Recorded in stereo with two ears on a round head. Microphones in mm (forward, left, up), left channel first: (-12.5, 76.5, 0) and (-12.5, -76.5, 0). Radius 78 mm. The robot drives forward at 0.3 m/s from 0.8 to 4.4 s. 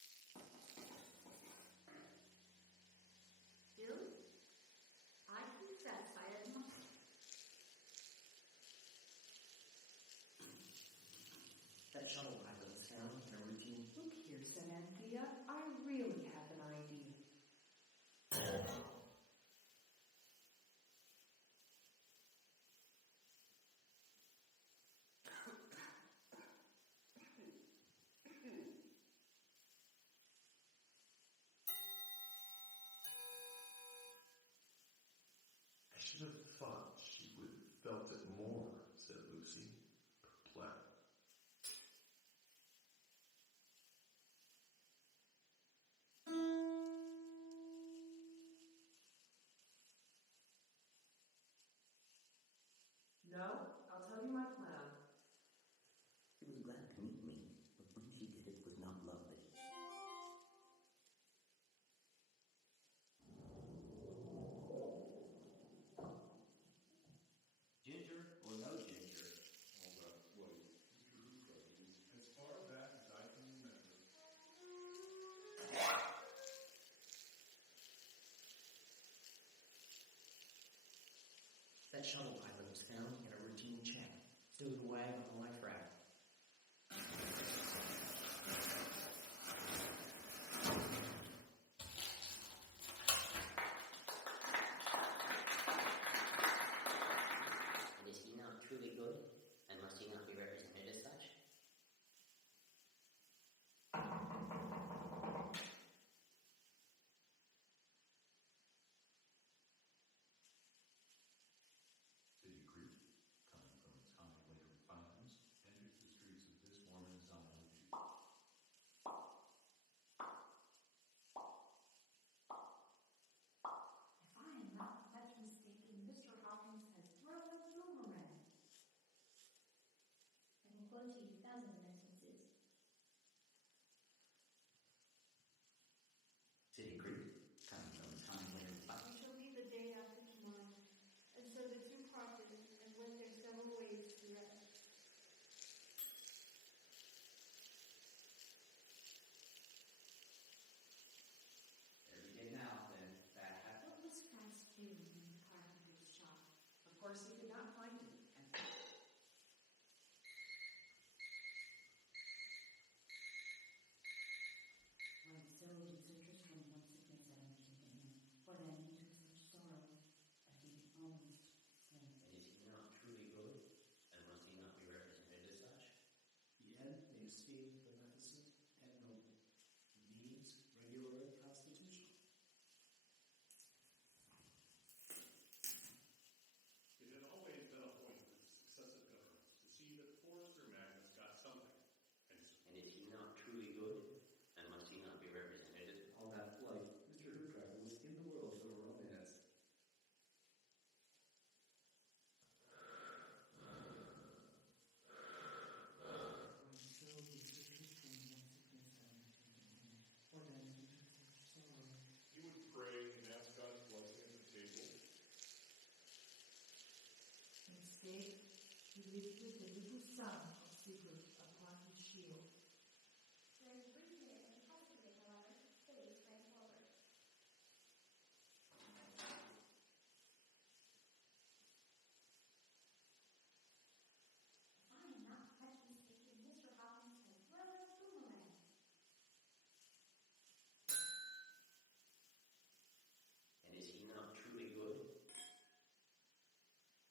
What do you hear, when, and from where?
0.3 s writing: 10° left (ahead or behind), 1.2 m
1.9 s a dropped coin: 25° right (ahead or behind), 1.1 m
3.8 s a woman speaking: 70° right (ahead or behind), 0.5 m; by 6.6 s 60° right (ahead or behind), 0.6 m
6.7 s a gunshot: 45° right (ahead or behind), 1.7 m
10.3 s a running tap: 40° left (ahead or behind), 1.6 m
11.9 s a man speaking: 15° right (ahead or behind), 0.8 m
14.0 s a woman speaking: 5° left (ahead or behind), 0.8 m
18.3 s a clunk: 10° left (ahead or behind), 1.4 m
25.2 s a cough: 55° right (ahead or behind), 0.5 m
31.7 s a bell: 20° left (ahead or behind), 0.5 m
35.9 s a man speaking: 5° left (ahead or behind), 0.5 m
41.6 s cutlery clinking: 20° right (ahead or behind), 1.5 m
46.3 s a guitar: 50° right (ahead or behind), 1.4 m
53.2 s a woman speaking: 60° right (ahead or behind), 1.1 m
56.4 s a man speaking: 15° left (ahead or behind), 0.5 m
59.5 s a ringtone: 40° left (ahead or behind), 1.2 m
63.2 s a splash: 5° left (ahead or behind), 1.3 m
67.8 s a man speaking: 20° left (ahead or behind), 0.7 m
69.6 s a man speaking: 60° right (ahead or behind), 0.7 m
72.1 s a man speaking: 10° left (ahead or behind), 1.9 m
74.1 s a flute: 45° left (ahead or behind), 0.8 m
75.6 s a zipper: 45° right (ahead or behind), 1.1 m
81.9 s a man speaking: 60° right (ahead or behind), 0.5 m
86.9 s crumpling: 60° right (ahead or behind), 1.6 m
91.8 s sawing: 35° left (ahead or behind), 0.6 m
93.6 s a clap: 10° left (ahead or behind), 0.8 m
98.0 s a man speaking: 25° right (ahead or behind), 0.6 m
103.9 s knocking: 15° left (ahead or behind), 1.0 m
105.5 s a gunshot: 15° left (ahead or behind), 0.6 m
112.4 s a man speaking: 5° right (ahead or behind), 1.9 m
117.9 s a pop: 5° left (ahead or behind), 0.8 m
124.2 s a woman speaking: 50° left (ahead or behind), 1.6 m
130.6 s a woman speaking: 30° right (ahead or behind), 0.7 m
136.7 s a man speaking: 40° left (ahead or behind), 0.8 m
139.0 s a woman speaking: 45° right (ahead or behind), 0.6 m
146.0 s a microwave: 45° left (ahead or behind), 0.6 m
152.1 s a man speaking: 15° left (ahead or behind), 1.0 m
153.8 s a woman speaking: 45° left (ahead or behind), 0.6 m
156.8 s a woman speaking: centre (ahead or behind), 0.9 m
158.5 s a dropped coin: 15° right (ahead or behind), 1.8 m
160.2 s an alarm clock: centre (ahead or behind), 1.1 m
165.2 s a woman speaking: 15° left (ahead or behind), 1.1 m
172.2 s a man speaking: 35° left (ahead or behind), 1.6 m
176.6 s a man speaking: 75° right (ahead or behind), 0.8 m
183.5 s tearing paper: 15° right (ahead or behind), 0.6 m
187.0 s a man speaking: 45° right (ahead or behind), 0.9 m
192.7 s a man speaking: 5° right (ahead or behind), 1.0 m
196.0 s a man speaking: 65° right (ahead or behind), 1.4 m
202.4 s breathing: 35° right (ahead or behind), 0.5 m
206.6 s a woman speaking: 65° right (ahead or behind), 1.4 m
212.3 s a man speaking: 25° right (ahead or behind), 1.2 m
217.7 s a woman speaking: 75° right (ahead or behind), 1.0 m
223.6 s a woman speaking: 5° left (ahead or behind), 1.3 m
228.7 s a crack: 35° left (ahead or behind), 1.7 m
234.8 s a woman speaking: 45° left (ahead or behind), 1.5 m
240.9 s a buzzer: 40° right (ahead or behind), 1.0 m
243.6 s a man speaking: 50° left (ahead or behind), 0.9 m
245.3 s a clink: 10° left (ahead or behind), 0.7 m